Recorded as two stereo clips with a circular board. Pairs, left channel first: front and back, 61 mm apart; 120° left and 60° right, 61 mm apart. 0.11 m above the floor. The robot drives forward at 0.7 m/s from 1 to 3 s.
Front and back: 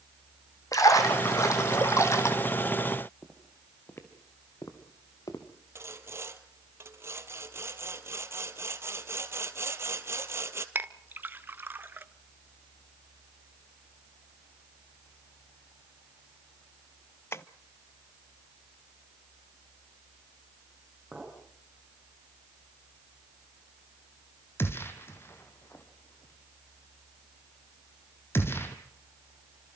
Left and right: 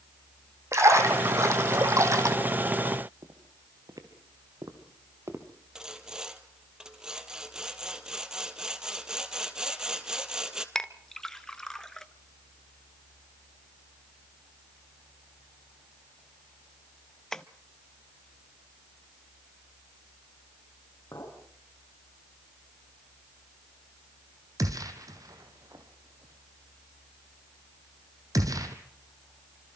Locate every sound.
0.7 s a splash: 20° right, 2.5 m; by 2.4 s 35° right, 1.7 m
3.2 s footsteps: 70° right, 3.5 m; by 5.5 s 15° right, 3 m
5.8 s sawing: 135° right, 1.2 m
10.8 s a clink: 165° right, 0.8 m
17.3 s tapping: 40° left, 0.6 m
21.1 s a clink: 95° left, 5.5 m
24.6 s a gunshot: 45° right, 2 m